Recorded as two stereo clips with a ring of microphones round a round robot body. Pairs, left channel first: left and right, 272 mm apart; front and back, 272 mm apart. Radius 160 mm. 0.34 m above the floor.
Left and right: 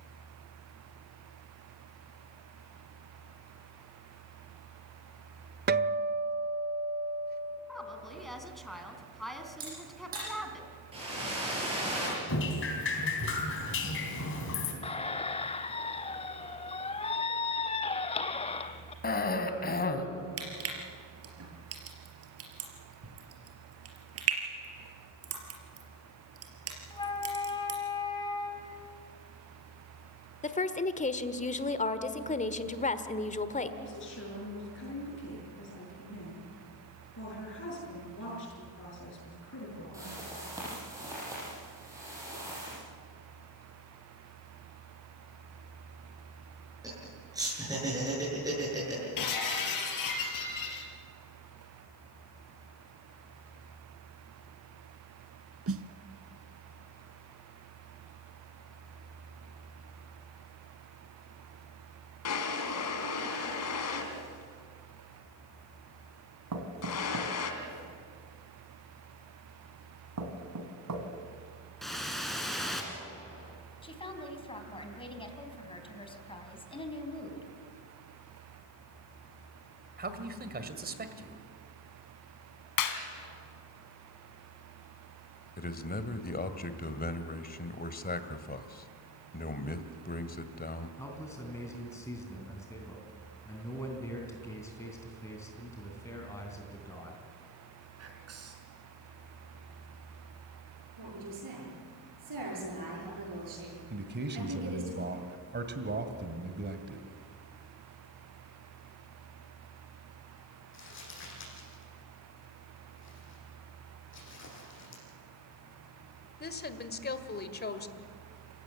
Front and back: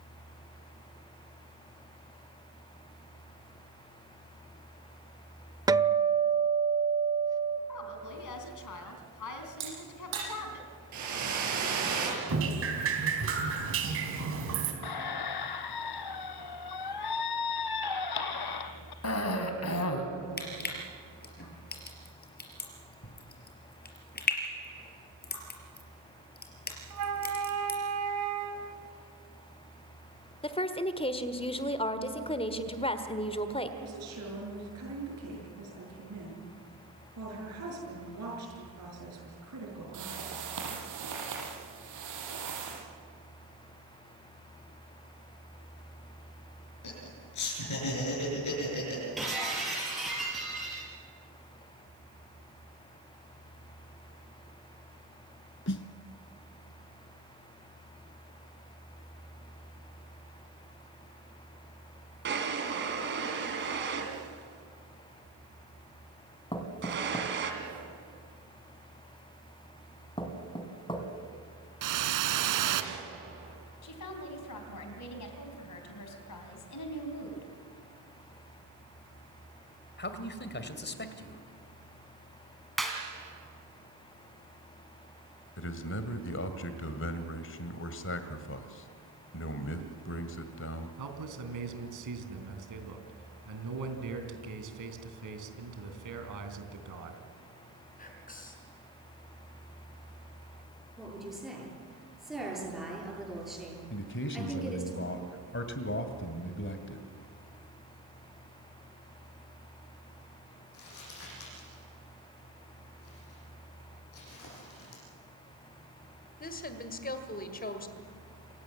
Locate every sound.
5.7 s a guitar: 110° right, 1.4 m
7.7 s a woman speaking: straight ahead, 3 m
9.6 s a crack: 150° right, 9.5 m
10.9 s a whoosh: 160° right, 9 m
12.3 s dripping: 135° left, 3.5 m
14.8 s a squeak: 20° left, 0.8 m
19.0 s a cough: 35° left, 2.5 m
20.4 s crushing: 55° right, 4 m
26.9 s a flute: 165° left, 1.9 m
30.4 s a woman speaking: 55° left, 1.4 m
33.8 s a woman speaking: 140° left, 7 m
39.9 s a whoosh: 170° right, 6 m
46.8 s laughter: 15° right, 8 m
49.2 s breaking glass: 90° left, 4.5 m
55.7 s a snare drum: 50° right, 1.0 m
62.2 s a drawer: 125° left, 2.5 m
66.5 s knocking: 70° right, 2.5 m
71.8 s a whoosh: straight behind, 1.8 m
73.8 s a woman speaking: 20° left, 4 m
80.0 s a man speaking: 40° right, 2.5 m
82.8 s a clap: 90° left, 2.5 m
85.6 s a man speaking: 35° left, 1.7 m
91.0 s a man speaking: 170° left, 3 m
98.0 s whispering: 60° right, 5.5 m
101.0 s a woman speaking: 90° right, 9 m
103.9 s a man speaking: 40° right, 1.9 m
110.7 s crumpling: 45° left, 7.5 m
116.4 s a woman speaking: 50° left, 1.7 m